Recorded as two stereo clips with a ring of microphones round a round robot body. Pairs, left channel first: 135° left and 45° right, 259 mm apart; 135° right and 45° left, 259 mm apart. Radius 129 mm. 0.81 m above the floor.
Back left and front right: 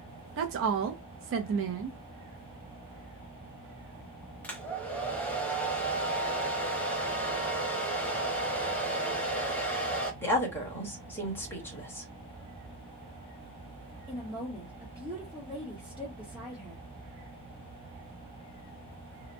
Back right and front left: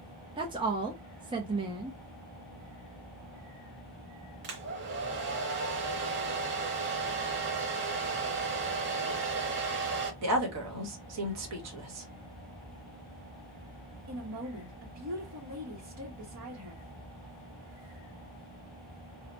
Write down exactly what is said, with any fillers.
"That's all," said the man. The other girls seemed speechless. In a moment, a beautiful lady stood beside her.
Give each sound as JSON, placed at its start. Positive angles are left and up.
{"t": 0.4, "sound": "a woman speaking", "azimuth_deg": -25, "distance_m": 0.5}
{"t": 4.4, "sound": "a hair dryer", "azimuth_deg": 55, "distance_m": 0.7}
{"t": 10.2, "sound": "a woman speaking", "azimuth_deg": 55, "distance_m": 1.2}
{"t": 14.1, "sound": "a woman speaking", "azimuth_deg": 40, "distance_m": 1.0}